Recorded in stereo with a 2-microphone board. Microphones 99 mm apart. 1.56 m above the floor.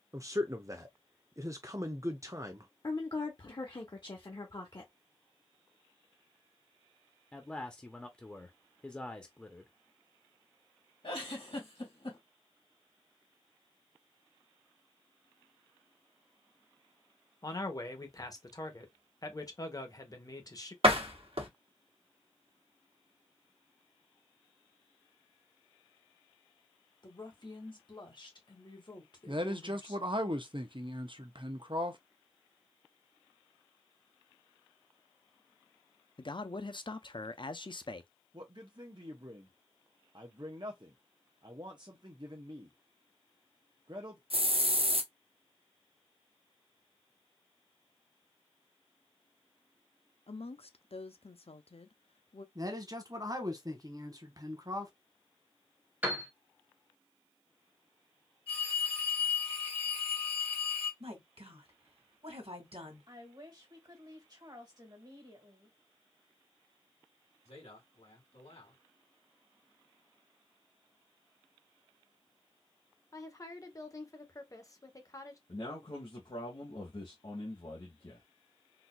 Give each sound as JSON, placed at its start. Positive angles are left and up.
{"t": 0.1, "sound": "a man speaking", "side_deg": -30, "distance_m": 0.5}
{"t": 2.8, "sound": "a woman speaking", "side_deg": 45, "distance_m": 0.8}
{"t": 7.3, "sound": "a man speaking", "side_deg": 10, "distance_m": 0.6}
{"t": 11.0, "sound": "a giggle", "side_deg": 60, "distance_m": 2.5}
{"t": 17.4, "sound": "a man speaking", "side_deg": 35, "distance_m": 1.0}
{"t": 20.8, "sound": "a door slam", "side_deg": -65, "distance_m": 1.1}
{"t": 27.0, "sound": "a woman speaking", "side_deg": 45, "distance_m": 1.5}
{"t": 29.3, "sound": "a man speaking", "side_deg": -50, "distance_m": 0.6}
{"t": 36.2, "sound": "a man speaking", "side_deg": 50, "distance_m": 0.5}
{"t": 38.3, "sound": "a man speaking", "side_deg": -45, "distance_m": 0.6}
{"t": 44.3, "sound": "a hiss", "side_deg": -65, "distance_m": 0.6}
{"t": 50.3, "sound": "a woman speaking", "side_deg": 70, "distance_m": 0.6}
{"t": 52.5, "sound": "a man speaking", "side_deg": -35, "distance_m": 1.0}
{"t": 56.0, "sound": "a piano", "side_deg": -15, "distance_m": 1.8}
{"t": 58.5, "sound": "a phone ringing", "side_deg": 60, "distance_m": 1.4}
{"t": 61.0, "sound": "a woman speaking", "side_deg": -65, "distance_m": 1.6}
{"t": 63.1, "sound": "a woman speaking", "side_deg": -40, "distance_m": 1.8}
{"t": 67.5, "sound": "a man speaking", "side_deg": 75, "distance_m": 2.0}
{"t": 73.1, "sound": "a woman speaking", "side_deg": 30, "distance_m": 0.9}
{"t": 75.5, "sound": "a man speaking", "side_deg": 50, "distance_m": 1.1}